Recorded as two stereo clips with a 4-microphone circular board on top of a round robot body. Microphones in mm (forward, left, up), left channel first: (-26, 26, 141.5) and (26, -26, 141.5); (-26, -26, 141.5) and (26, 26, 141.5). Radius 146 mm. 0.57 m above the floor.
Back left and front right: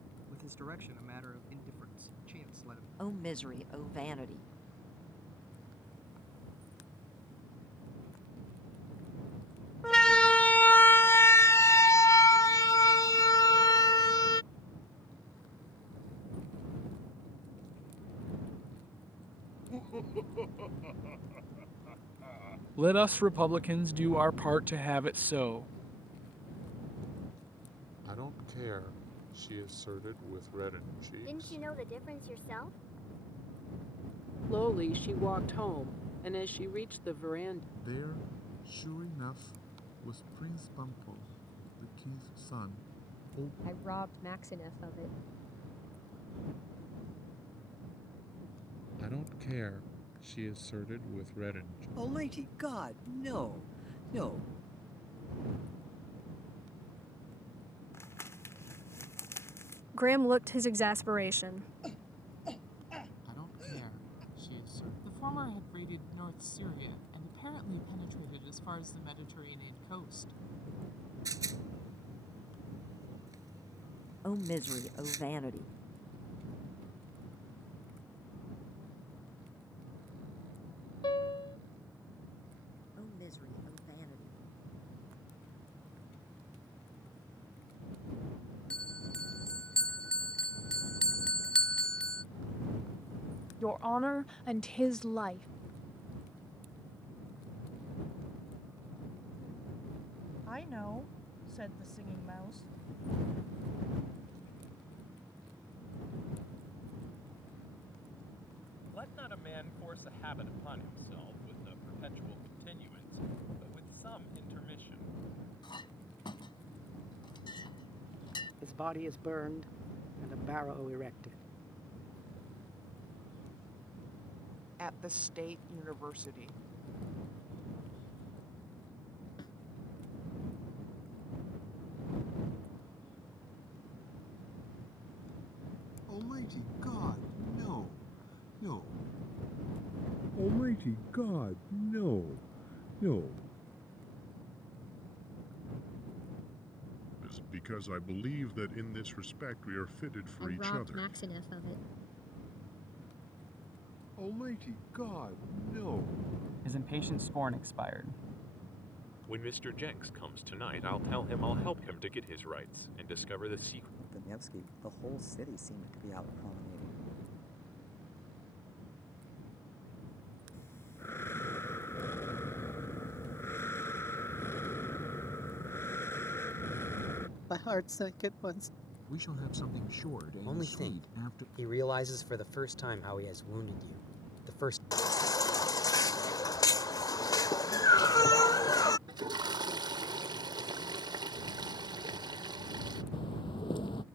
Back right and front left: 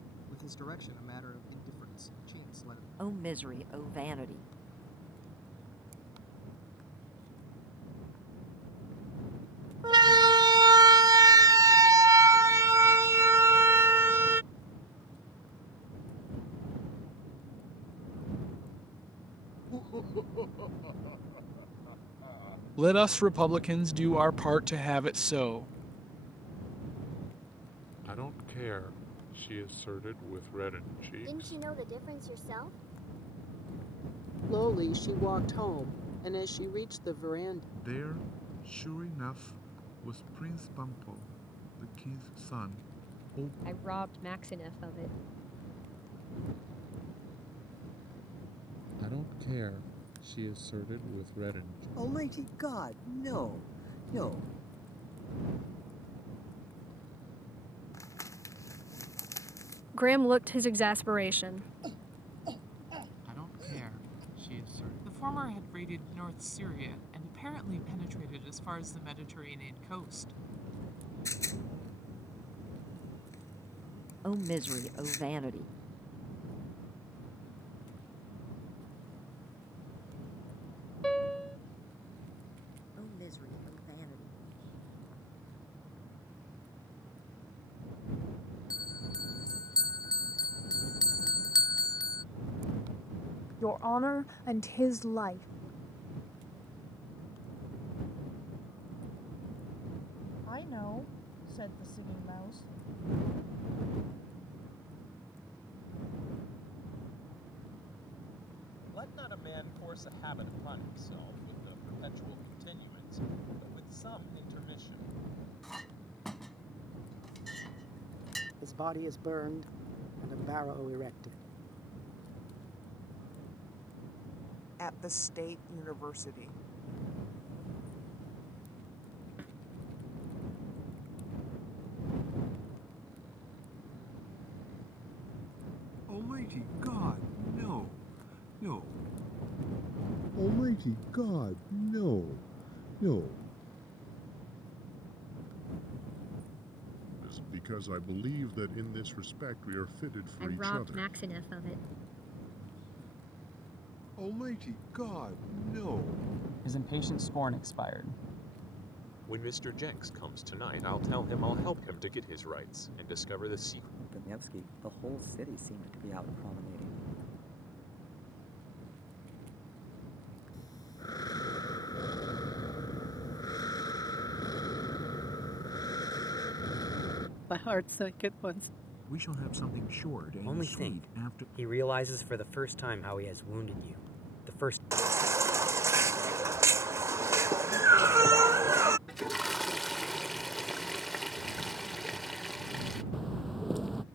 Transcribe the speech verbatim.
With his direction a matter of indifference, chance let him. Oh misery, oh vanity. Let us Republicans do our part to have it so. I don't care, she asserted with reddened cheeks. Didn't you know the difference yourself? Slowly she walked home, and as she reached the veranda... There, sure enough, was Prince Bumpo, the king's son. Oh. I robbed Maxineff of it. I don't care, she asserted with reddened cheeks. Almighty God, no, no. Graham looked his exasperation. I don't care, she asserted. The former had raided North Syria and apparently penetrated as far as the Mediterranean coast. Oh misery, oh vanity. Your honor and his life. I know, said the Singing Mouse. Let not a man force a habit upon himself with a perpetual continuance, but with some intermission. His body is burned and a barrow erected. At the State University. Almighty God, no, no. Almighty God, no, no. This is because I believe that in this respect we are fitted for I each other. I robbed Maxineff of it. Almighty God, no. His impatient scorn expired. When Mister Jenks comes tonight, I'll tell him I'll help him to get his rights and discover the secret. With Nevsky, the whole city seemed to be out promenading. My heart sank at once. We shall have something short and Only sweet think, after. He realizes for the first time how he has wounded you. The first.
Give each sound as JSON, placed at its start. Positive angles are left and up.
{"t": 0.3, "sound": "a man speaking", "azimuth_deg": -100}
{"t": 3.0, "sound": "a woman speaking", "azimuth_deg": 80}
{"t": 9.8, "sound": "a siren", "azimuth_deg": 50}
{"t": 19.7, "sound": "laughter", "azimuth_deg": -145}
{"t": 22.8, "sound": "a man speaking", "azimuth_deg": -20}
{"t": 28.1, "sound": "a man speaking", "azimuth_deg": -70}
{"t": 31.2, "sound": "a woman speaking", "azimuth_deg": 65}
{"t": 34.5, "sound": "a woman speaking", "azimuth_deg": -155}
{"t": 37.7, "sound": "a man speaking", "azimuth_deg": 150}
{"t": 43.6, "sound": "a woman speaking", "azimuth_deg": 150}
{"t": 49.0, "sound": "a man speaking", "azimuth_deg": 50}
{"t": 52.0, "sound": "a man speaking", "azimuth_deg": -130}
{"t": 57.9, "sound": "crumpling", "azimuth_deg": -175}
{"t": 59.9, "sound": "a woman speaking", "azimuth_deg": -10}
{"t": 61.8, "sound": "a shout", "azimuth_deg": 55}
{"t": 63.2, "sound": "a man speaking", "azimuth_deg": 120}
{"t": 65.0, "sound": "a woman speaking", "azimuth_deg": 135}
{"t": 71.2, "sound": "a rattle", "azimuth_deg": -85}
{"t": 74.2, "sound": "a woman speaking", "azimuth_deg": 105}
{"t": 81.0, "sound": "a piano", "azimuth_deg": 140}
{"t": 83.0, "sound": "a woman speaking", "azimuth_deg": 180}
{"t": 88.7, "sound": "a bell", "azimuth_deg": -145}
{"t": 93.6, "sound": "a woman speaking", "azimuth_deg": -150}
{"t": 100.5, "sound": "a woman speaking", "azimuth_deg": -140}
{"t": 108.9, "sound": "a man speaking", "azimuth_deg": -160}
{"t": 115.6, "sound": "a clink", "azimuth_deg": 140}
{"t": 118.6, "sound": "a man speaking", "azimuth_deg": 30}
{"t": 124.8, "sound": "a woman speaking", "azimuth_deg": -110}
{"t": 129.4, "sound": "a snare drum", "azimuth_deg": 110}
{"t": 136.1, "sound": "a man speaking", "azimuth_deg": 105}
{"t": 140.4, "sound": "a man speaking", "azimuth_deg": -160}
{"t": 147.2, "sound": "a man speaking", "azimuth_deg": 55}
{"t": 150.4, "sound": "a woman speaking", "azimuth_deg": 115}
{"t": 154.2, "sound": "a man speaking", "azimuth_deg": 165}
{"t": 156.7, "sound": "a man speaking", "azimuth_deg": -110}
{"t": 159.3, "sound": "a man speaking", "azimuth_deg": -160}
{"t": 164.0, "sound": "a man speaking", "azimuth_deg": 100}
{"t": 170.5, "sound": "breathing", "azimuth_deg": -165}
{"t": 177.5, "sound": "a man speaking", "azimuth_deg": 160}
{"t": 179.1, "sound": "a man speaking", "azimuth_deg": 170}
{"t": 180.4, "sound": "a man speaking", "azimuth_deg": 165}
{"t": 184.9, "sound": "a baby crying", "azimuth_deg": 95}
{"t": 189.1, "sound": "a toilet flushing", "azimuth_deg": -45}
{"t": 193.1, "sound": "footsteps", "azimuth_deg": 135}